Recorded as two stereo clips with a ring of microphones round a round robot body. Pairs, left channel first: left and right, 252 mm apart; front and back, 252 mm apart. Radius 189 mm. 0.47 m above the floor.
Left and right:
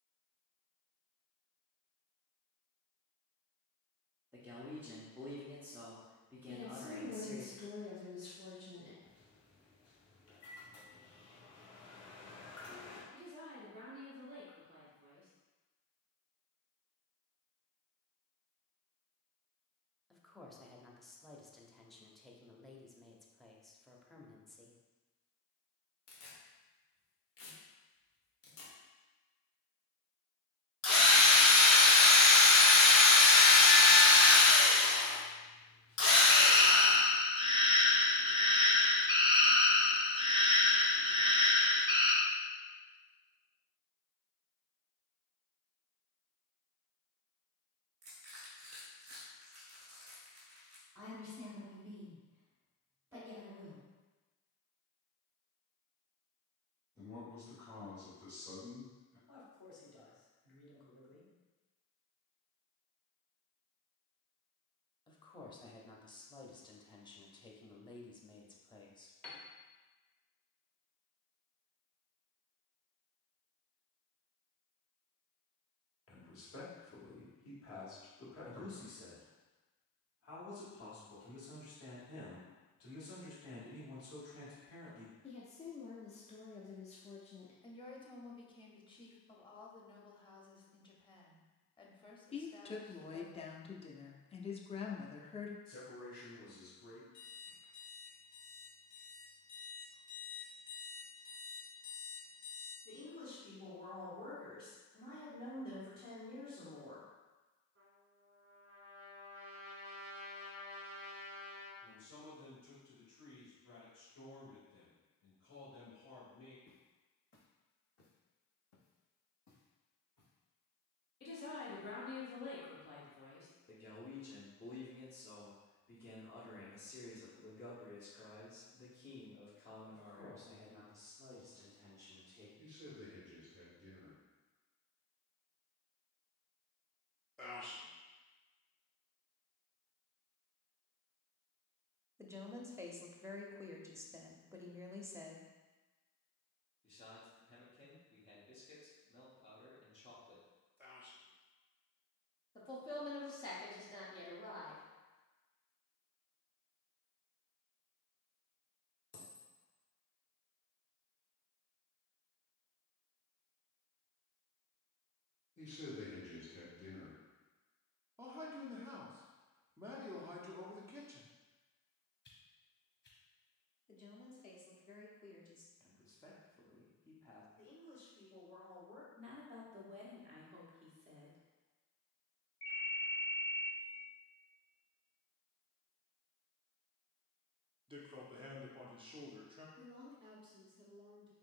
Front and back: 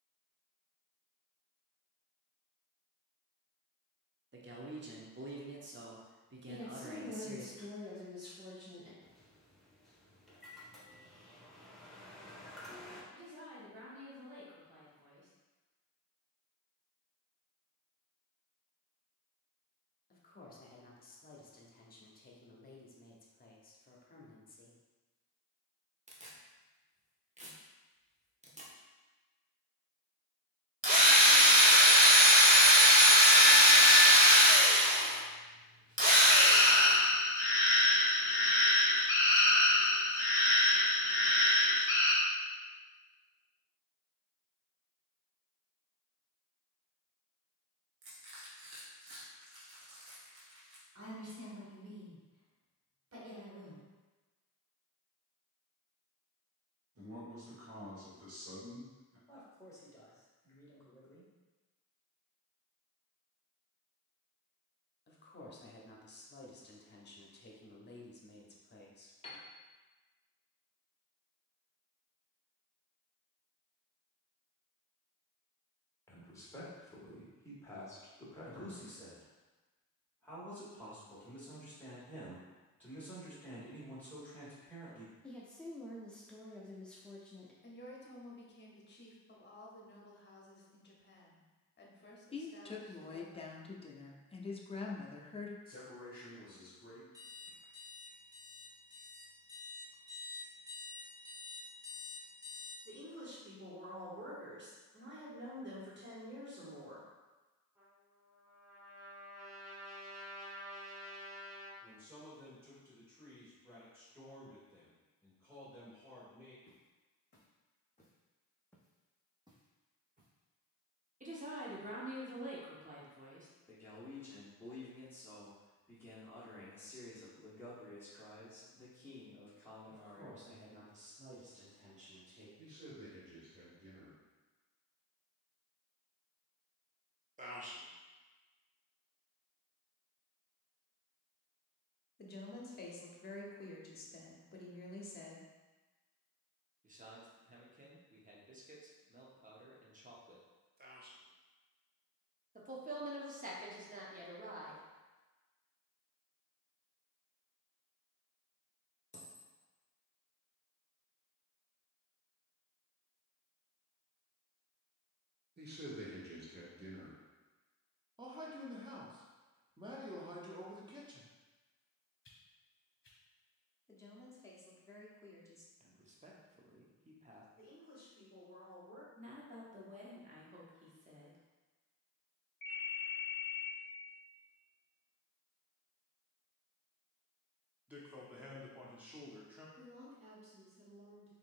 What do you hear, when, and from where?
4.3 s a man speaking: 170° right, 0.8 m
6.5 s a woman speaking: 110° left, 1.6 m
9.0 s a microwave: 90° left, 1.7 m
13.1 s a woman speaking: 105° right, 1.5 m
20.1 s a woman speaking: straight ahead, 0.9 m
26.1 s tearing paper: 115° left, 1.1 m
30.8 s a drill: 120° left, 1.8 m
36.3 s a scream: 60° right, 0.8 m
48.0 s crushing: 140° right, 1.2 m
51.0 s a woman speaking: 170° right, 2 m
57.0 s a man speaking: 170° left, 1.5 m
59.3 s a man speaking: 80° left, 2.0 m
65.1 s a woman speaking: 25° left, 1.1 m
69.2 s a piano: 15° left, 1.1 m
76.1 s a man speaking: 75° left, 1.7 m
78.4 s a man speaking: 85° left, 1.9 m
85.2 s a woman speaking: 85° left, 0.7 m
87.6 s a woman speaking: 25° left, 1.1 m
92.3 s a woman speaking: 45° left, 0.7 m
95.7 s a man speaking: 50° left, 2 m
97.1 s an alarm clock: 105° left, 1.1 m
102.8 s a woman speaking: 155° left, 1.8 m
107.8 s a trumpet: 105° right, 1.8 m
111.8 s a man speaking: 100° left, 1.6 m
116.7 s footsteps: 35° left, 1.9 m; by 120.3 s 125° left, 1.8 m
121.2 s a woman speaking: 125° left, 1.1 m
123.7 s a man speaking: 80° left, 1.5 m
129.9 s a woman speaking: 155° right, 1.3 m
132.6 s a man speaking: 135° right, 1.6 m
137.4 s a man speaking: 175° left, 0.7 m
142.2 s a woman speaking: 15° right, 0.8 m
146.8 s a man speaking: 140° left, 1.1 m
150.8 s a man speaking: 170° right, 0.8 m
152.6 s a woman speaking: 150° left, 1.0 m
159.1 s a dropped coin: 65° left, 1.6 m
165.6 s a man speaking: 145° left, 1.3 m
168.2 s a man speaking: 150° right, 0.7 m
172.2 s a whoosh: 40° left, 1.7 m
173.9 s a woman speaking: 70° left, 1.2 m
175.8 s a man speaking: 155° left, 0.9 m
177.6 s a woman speaking: 50° left, 1.7 m
179.2 s a woman speaking: 140° right, 0.8 m
182.6 s a ringtone: 50° left, 1.7 m
187.9 s a man speaking: 110° right, 0.7 m
189.8 s a woman speaking: 140° right, 0.8 m